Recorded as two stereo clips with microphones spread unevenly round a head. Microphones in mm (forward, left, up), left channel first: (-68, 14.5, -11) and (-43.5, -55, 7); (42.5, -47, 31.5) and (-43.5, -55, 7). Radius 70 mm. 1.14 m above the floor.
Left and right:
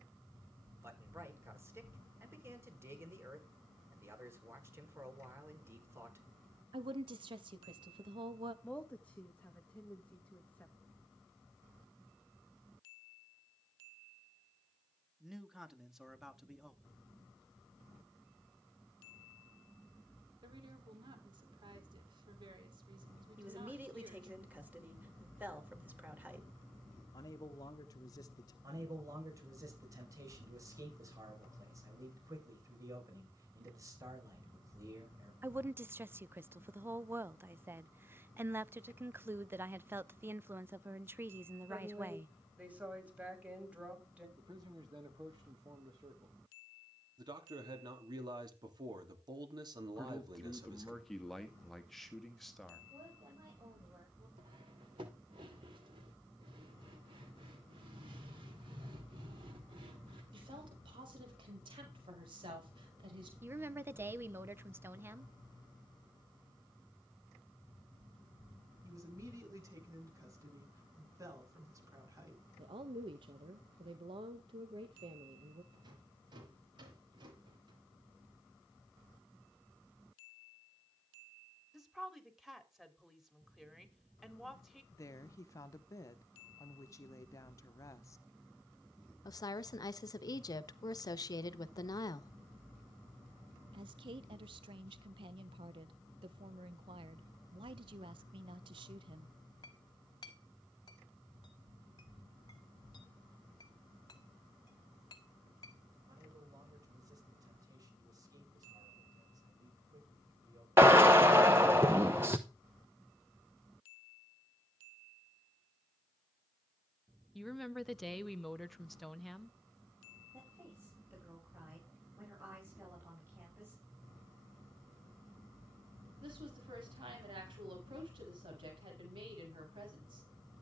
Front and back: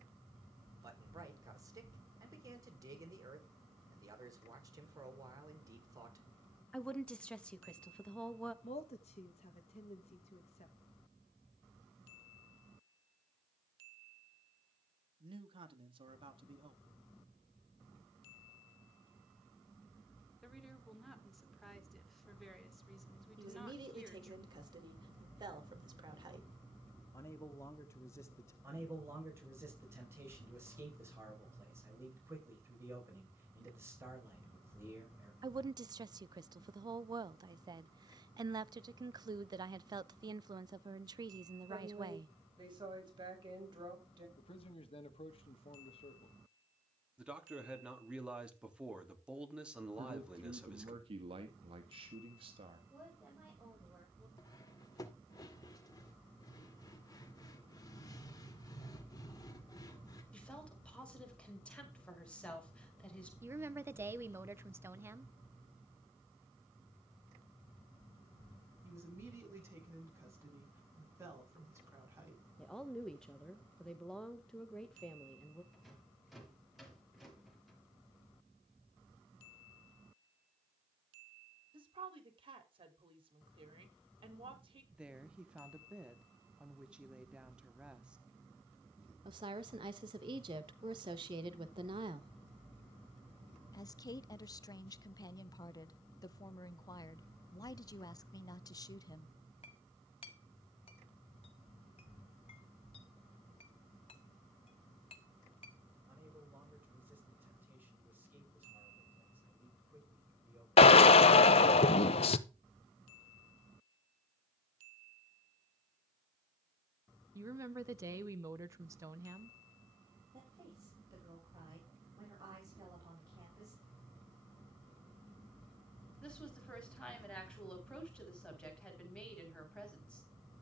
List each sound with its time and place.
0.8 s a man speaking: 130° right, 4.5 m
6.7 s a woman speaking: 75° right, 1.7 m
8.6 s a woman speaking: 30° left, 1.4 m
15.2 s a man speaking: 155° right, 1.8 m
20.4 s a woman speaking: 85° right, 3.5 m
23.4 s a woman speaking: 140° right, 3.5 m
27.1 s a man speaking: 75° left, 1.1 m
28.6 s a man speaking: 115° right, 4.5 m
35.4 s a woman speaking: 135° right, 0.5 m
41.7 s a woman speaking: 145° right, 6 m
44.4 s a man speaking: 5° right, 1.7 m
47.2 s a man speaking: 100° right, 3 m
50.0 s a man speaking: 165° right, 1.5 m
52.9 s a woman speaking: 110° right, 6 m
54.4 s cutlery clinking: 40° right, 2 m
60.3 s a woman speaking: 75° right, 6 m
63.4 s a woman speaking: 135° right, 0.9 m
68.8 s a woman speaking: 115° right, 9.5 m
72.6 s a woman speaking: 80° right, 1.0 m
75.7 s a rattle: 85° right, 6.5 m
81.7 s a woman speaking: 160° right, 3.5 m
84.9 s a woman speaking: 120° left, 0.9 m
89.2 s a woman speaking: 140° left, 1.0 m
93.7 s a woman speaking: 45° right, 0.7 m
99.6 s a clink: 45° left, 1.2 m
106.1 s a man speaking: 110° right, 6.5 m
110.8 s a drill: 5° left, 0.8 m
117.3 s a woman speaking: 175° right, 0.9 m
120.3 s a woman speaking: 130° right, 6.5 m
126.2 s a woman speaking: 75° right, 6.5 m